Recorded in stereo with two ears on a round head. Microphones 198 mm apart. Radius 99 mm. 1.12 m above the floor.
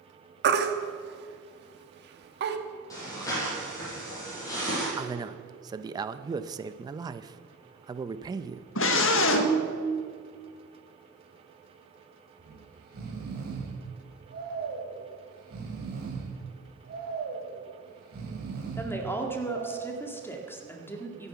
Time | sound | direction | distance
0.4 | a baby crying | 55° right (ahead or behind) | 1.3 m
2.9 | breathing | 15° left (ahead or behind) | 7.5 m
5.0 | a man speaking | 20° right (ahead or behind) | 0.7 m
8.8 | a scream | 65° left (ahead or behind) | 1.9 m
12.4 | snoring | 50° right (ahead or behind) | 3.5 m
18.8 | a woman speaking | 10° left (ahead or behind) | 2.0 m